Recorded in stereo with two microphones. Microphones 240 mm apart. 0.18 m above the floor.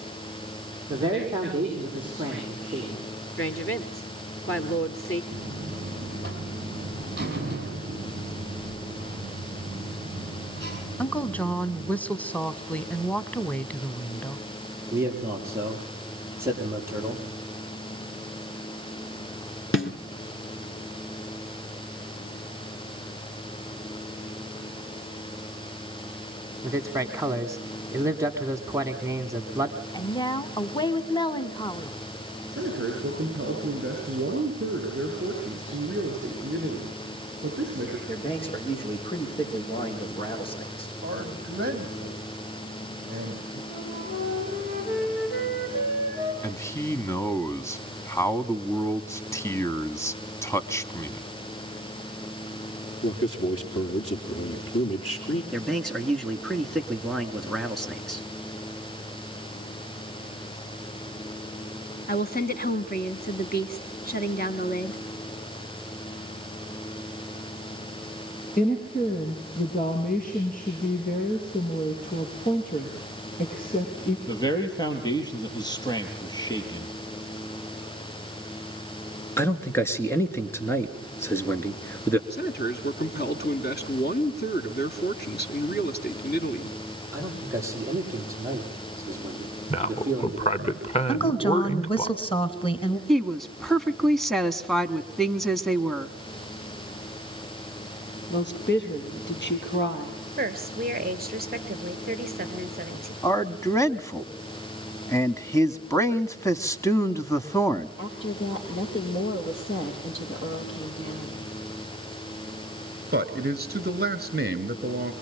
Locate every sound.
0.9 s a man speaking: 20° right (ahead or behind), 7 m
3.4 s a woman speaking: 65° left (ahead or behind), 2.5 m
5.3 s a buzzer: 45° right (ahead or behind), 5.5 m
11.0 s a woman speaking: 5° left (ahead or behind), 1.0 m
14.9 s a man speaking: 10° right (ahead or behind), 5.5 m
19.7 s a snare drum: 60° left (ahead or behind), 2.5 m
26.6 s a man speaking: 15° right (ahead or behind), 1.4 m
29.9 s a woman speaking: 20° left (ahead or behind), 1.2 m
32.5 s a man speaking: 50° right (ahead or behind), 9.5 m
38.1 s a man speaking: 25° left (ahead or behind), 8 m
41.0 s a man speaking: 40° right (ahead or behind), 7.5 m
43.7 s a flute: 40° left (ahead or behind), 10 m
46.4 s a man speaking: 10° left (ahead or behind), 1.1 m
53.0 s a man speaking: 70° left (ahead or behind), 3.5 m
55.5 s a man speaking: centre (ahead or behind), 2 m
62.1 s a woman speaking: 40° left (ahead or behind), 1.3 m
68.6 s a woman speaking: 35° left (ahead or behind), 4.5 m
74.3 s a man speaking: 15° left (ahead or behind), 4.5 m
79.4 s a man speaking: 10° left (ahead or behind), 2.5 m
82.3 s a man speaking: 45° left (ahead or behind), 2 m
87.1 s a man speaking: 10° right (ahead or behind), 6 m
89.7 s a man speaking: 25° left (ahead or behind), 1.4 m
91.1 s a woman speaking: 25° left (ahead or behind), 1.8 m
93.1 s a woman speaking: centre (ahead or behind), 1.4 m
98.3 s a woman speaking: 50° left (ahead or behind), 4.5 m
100.4 s a woman speaking: 40° right (ahead or behind), 3 m
103.2 s a man speaking: 10° left (ahead or behind), 1.0 m
108.0 s a woman speaking: 55° left (ahead or behind), 5.5 m
113.1 s a man speaking: 40° right (ahead or behind), 2.0 m